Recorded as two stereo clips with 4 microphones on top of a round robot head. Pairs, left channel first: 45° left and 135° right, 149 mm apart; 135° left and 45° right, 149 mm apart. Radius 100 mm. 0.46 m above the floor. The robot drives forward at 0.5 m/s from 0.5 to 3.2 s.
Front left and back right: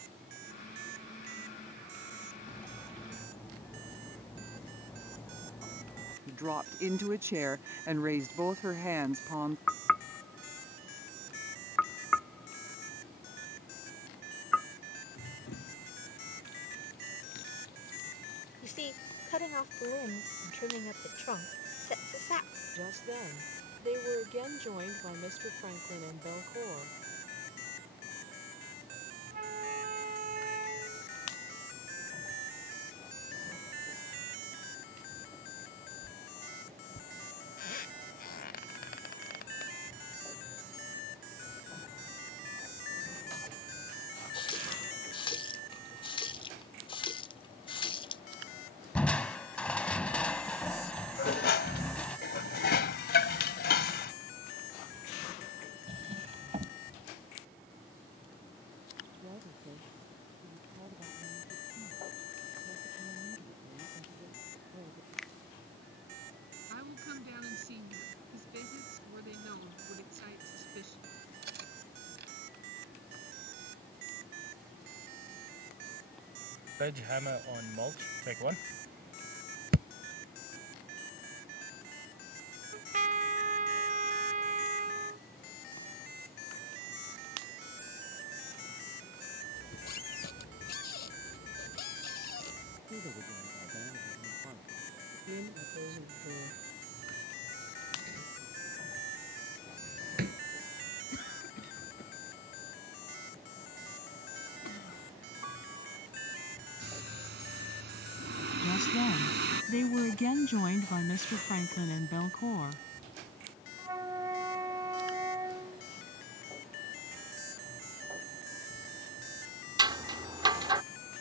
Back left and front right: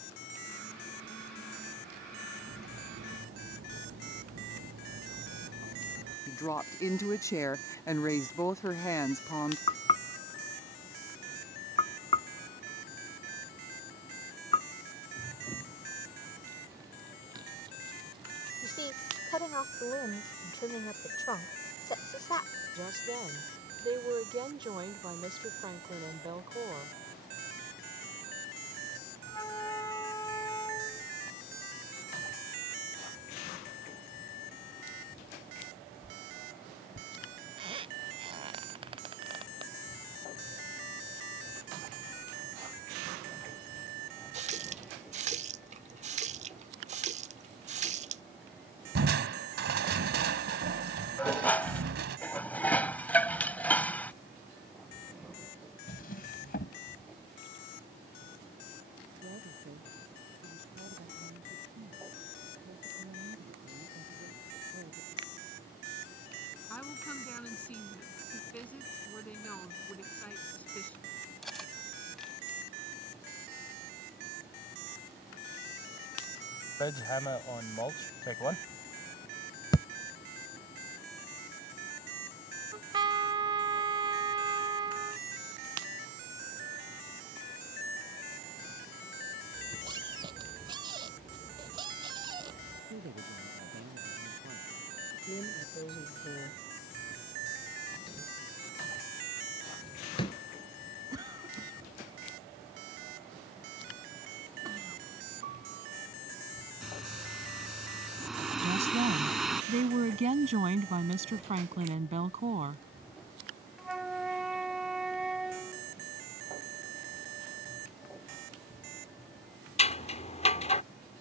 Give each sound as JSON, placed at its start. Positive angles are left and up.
{"t": 2.4, "sound": "cutlery clinking", "azimuth_deg": -35}
{"t": 6.3, "sound": "a woman speaking", "azimuth_deg": 175}
{"t": 9.7, "sound": "knocking", "azimuth_deg": 125}
{"t": 15.2, "sound": "running footsteps", "azimuth_deg": 45}
{"t": 18.6, "sound": "a woman speaking", "azimuth_deg": 75}
{"t": 22.8, "sound": "a woman speaking", "azimuth_deg": -100}
{"t": 29.3, "sound": "a flute", "azimuth_deg": -155}
{"t": 36.0, "sound": "a whoosh", "azimuth_deg": -5}
{"t": 37.6, "sound": "a squeak", "azimuth_deg": 15}
{"t": 44.3, "sound": "a running tap", "azimuth_deg": -10}
{"t": 49.0, "sound": "crushing", "azimuth_deg": -40}
{"t": 51.2, "sound": "dishes clattering", "azimuth_deg": 55}
{"t": 55.9, "sound": "a drawer", "azimuth_deg": 170}
{"t": 59.1, "sound": "a woman speaking", "azimuth_deg": -75}
{"t": 65.2, "sound": "a finger snap", "azimuth_deg": -40}
{"t": 66.7, "sound": "a woman speaking", "azimuth_deg": -140}
{"t": 71.4, "sound": "cutlery clinking", "azimuth_deg": -135}
{"t": 76.8, "sound": "hammering", "azimuth_deg": -160}
{"t": 82.7, "sound": "a trumpet", "azimuth_deg": -105}
{"t": 89.5, "sound": "a squeak", "azimuth_deg": 20}
{"t": 92.9, "sound": "a man speaking", "azimuth_deg": -65}
{"t": 95.3, "sound": "a drawer", "azimuth_deg": -165}
{"t": 101.1, "sound": "a cough", "azimuth_deg": 25}
{"t": 105.4, "sound": "a piano", "azimuth_deg": -75}
{"t": 106.8, "sound": "breathing", "azimuth_deg": -130}
{"t": 108.6, "sound": "a woman speaking", "azimuth_deg": 5}
{"t": 113.8, "sound": "a flute", "azimuth_deg": -125}
{"t": 119.8, "sound": "scissors", "azimuth_deg": 170}